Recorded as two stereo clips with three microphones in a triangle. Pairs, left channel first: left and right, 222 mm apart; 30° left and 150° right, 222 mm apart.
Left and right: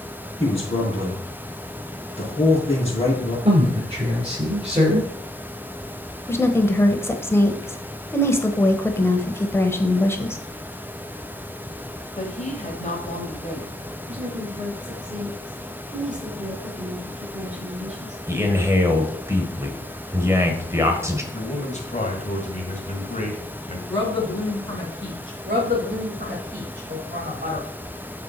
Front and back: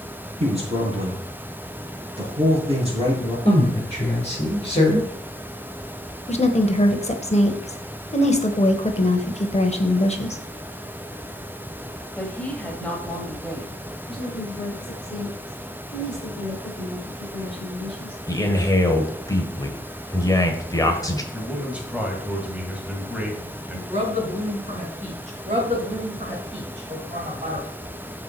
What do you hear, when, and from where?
0.4 s a man speaking: 150° left, 5 m
3.5 s a man speaking: 30° right, 4.5 m
6.3 s a woman speaking: 25° left, 1.0 m
12.2 s a woman speaking: 110° left, 1.7 m
14.1 s a woman speaking: 35° right, 5 m
18.3 s a man speaking: 25° right, 1.3 m
21.3 s a man speaking: 130° left, 1.9 m
23.9 s a woman speaking: 160° left, 3 m
25.4 s a woman speaking: 110° right, 1.9 m